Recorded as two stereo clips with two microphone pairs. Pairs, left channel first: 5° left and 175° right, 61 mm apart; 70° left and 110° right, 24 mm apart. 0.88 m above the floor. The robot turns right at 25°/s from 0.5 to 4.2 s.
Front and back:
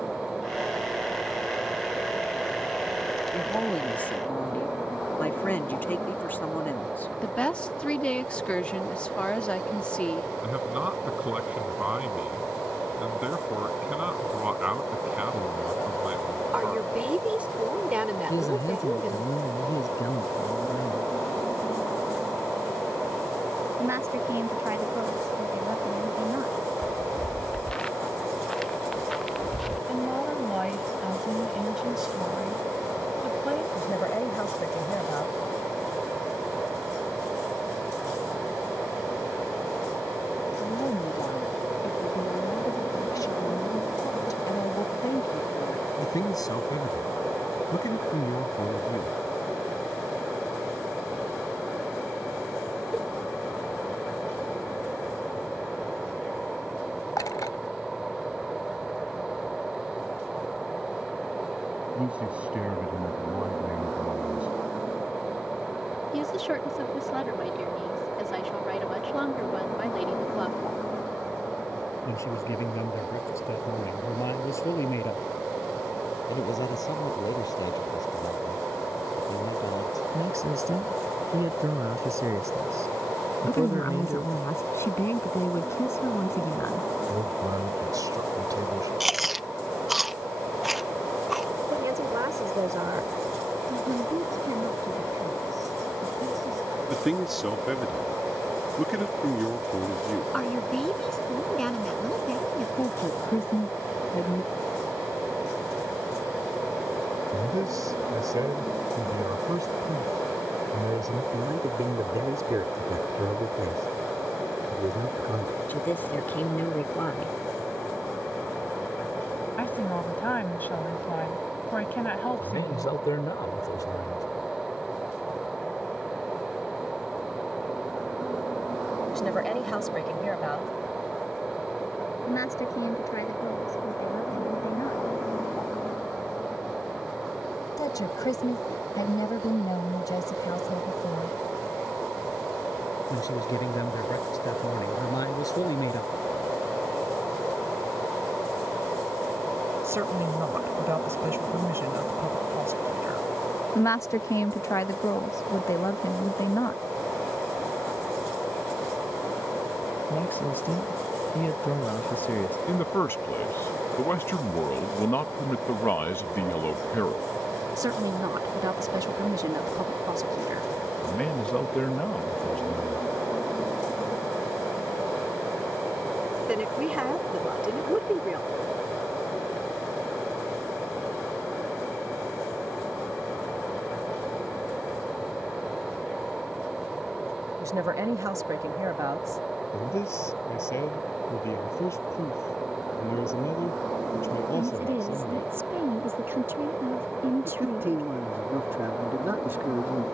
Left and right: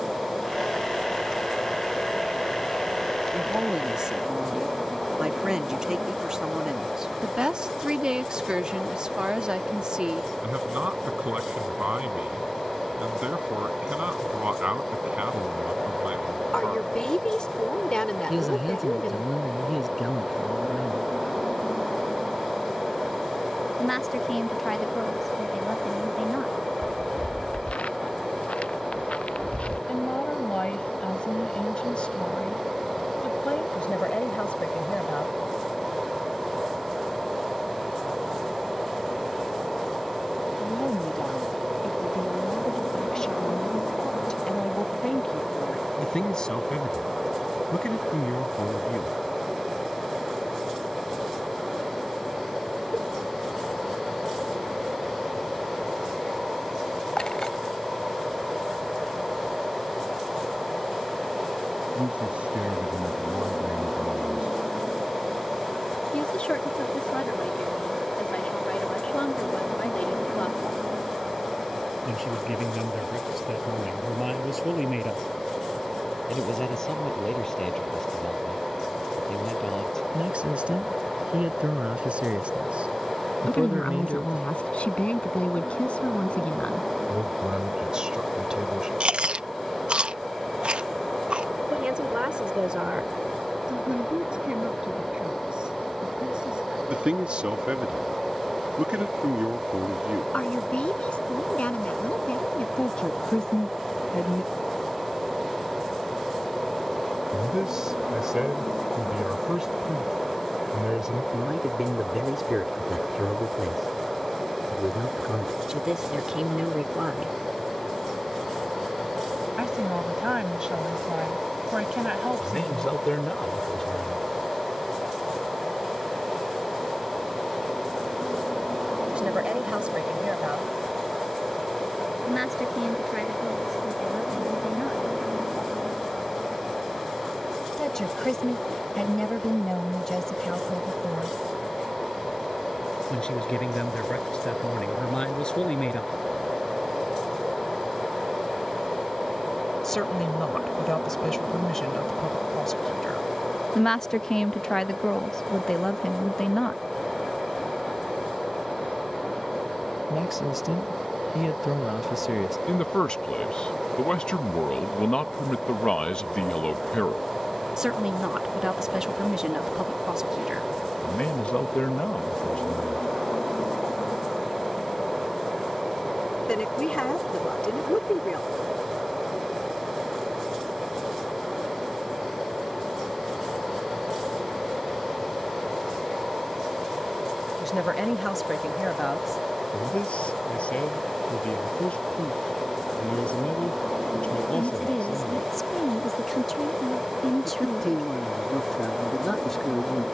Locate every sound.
3.3 s a woman speaking: 75° right; by 7.1 s 50° right
7.2 s a woman speaking: 65° right
10.4 s a man speaking: 105° right
16.5 s a woman speaking: 120° left
18.3 s a man speaking: 25° right
23.8 s a woman speaking: 155° left
26.8 s footsteps: 75° left; by 29.8 s 95° left
29.9 s a woman speaking: 105° left
33.8 s a woman speaking: 55° left
40.6 s a woman speaking: 10° left
46.0 s a man speaking: 15° left
52.9 s a cowbell: 110° left
57.2 s a clink: 15° left
62.0 s a man speaking: 105° right
66.1 s a woman speaking: 100° left
72.0 s a man speaking: 30° right
76.3 s a man speaking: 5° left
80.1 s a man speaking: 135° right
83.5 s a woman speaking: 50° left
87.1 s a man speaking: 160° right
89.0 s chewing: 85° right
91.7 s a woman speaking: 150° right
93.7 s a woman speaking: 155° right
96.9 s a man speaking: 90° right
100.3 s a woman speaking: 90° left
102.8 s a woman speaking: 40° left
107.3 s a man speaking: 175° right
111.3 s a man speaking: 165° left
115.7 s a woman speaking: 50° right
119.6 s a woman speaking: 55° right
122.4 s a man speaking: 5° left
129.1 s a woman speaking: 75° right
132.3 s a woman speaking: 25° right
137.8 s a woman speaking: straight ahead
143.1 s a man speaking: 20° left
149.8 s a woman speaking: 140° left
153.8 s a woman speaking: 5° left
160.1 s a man speaking: 35° right
162.7 s a man speaking: 40° left
167.8 s a woman speaking: 175° right
171.0 s a man speaking: 80° left
176.5 s a woman speaking: 115° left
187.6 s a woman speaking: 165° left
189.7 s a man speaking: 50° left
194.5 s a woman speaking: 150° left
197.4 s a man speaking: 140° left